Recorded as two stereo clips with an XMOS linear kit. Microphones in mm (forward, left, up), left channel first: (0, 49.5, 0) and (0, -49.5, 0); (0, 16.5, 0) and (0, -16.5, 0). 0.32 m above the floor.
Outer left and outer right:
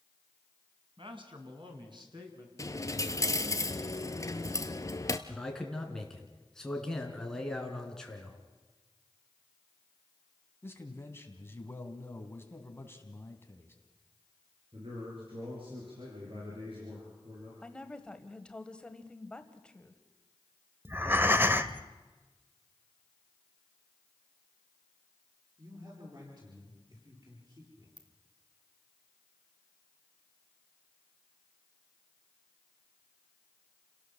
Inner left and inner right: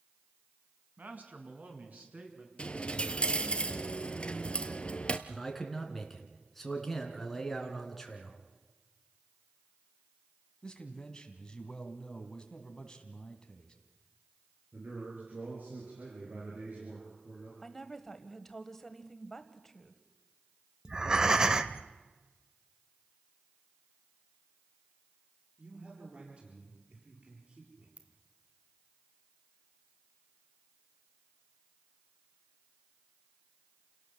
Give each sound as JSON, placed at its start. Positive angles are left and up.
{"t": 1.0, "sound": "a man speaking", "side_deg": -60, "distance_m": 2.5}
{"t": 2.6, "sound": "a dropped coin", "side_deg": 35, "distance_m": 1.2}
{"t": 5.3, "sound": "a man speaking", "side_deg": 5, "distance_m": 3.0}
{"t": 10.6, "sound": "a man speaking", "side_deg": 25, "distance_m": 2.5}
{"t": 14.7, "sound": "a man speaking", "side_deg": -65, "distance_m": 6.0}
{"t": 17.6, "sound": "a woman speaking", "side_deg": 10, "distance_m": 1.6}
{"t": 20.9, "sound": "breathing", "side_deg": -20, "distance_m": 0.9}
{"t": 25.6, "sound": "a man speaking", "side_deg": -45, "distance_m": 8.0}
{"t": 28.0, "sound": "a ringtone", "side_deg": -50, "distance_m": 2.5}